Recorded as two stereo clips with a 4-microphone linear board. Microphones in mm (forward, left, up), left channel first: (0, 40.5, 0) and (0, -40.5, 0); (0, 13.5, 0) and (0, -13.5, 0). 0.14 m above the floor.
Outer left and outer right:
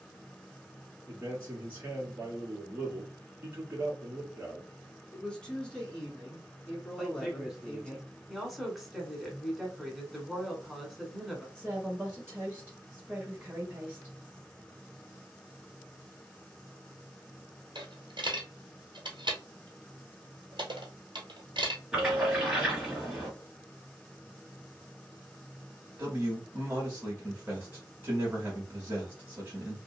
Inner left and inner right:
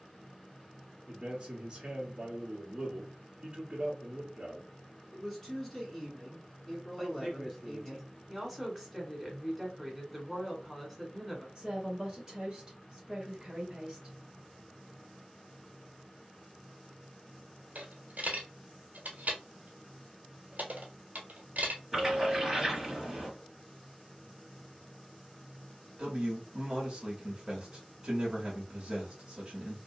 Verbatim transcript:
Advancing his hand by little and little, he took it up and looked at it. It was Tuesday evening, April eleventh, eighteen. He also extended and redecorated the royal palace at Nineveh. Serve on buttered toast, spread with curry paste. W modestly confessed to never having possessed such an infant.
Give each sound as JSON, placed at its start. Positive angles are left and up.
{"t": 1.1, "sound": "a man speaking", "side_deg": -20, "distance_m": 1.4}
{"t": 5.1, "sound": "a man speaking", "side_deg": 15, "distance_m": 1.9}
{"t": 7.0, "sound": "a man speaking", "side_deg": -5, "distance_m": 1.2}
{"t": 8.3, "sound": "a woman speaking", "side_deg": 0, "distance_m": 1.1}
{"t": 11.6, "sound": "a woman speaking", "side_deg": -15, "distance_m": 1.7}
{"t": 17.8, "sound": "a dropped coin", "side_deg": -60, "distance_m": 1.1}
{"t": 21.9, "sound": "a splash", "side_deg": -5, "distance_m": 2.0}
{"t": 26.0, "sound": "a man speaking", "side_deg": -20, "distance_m": 1.4}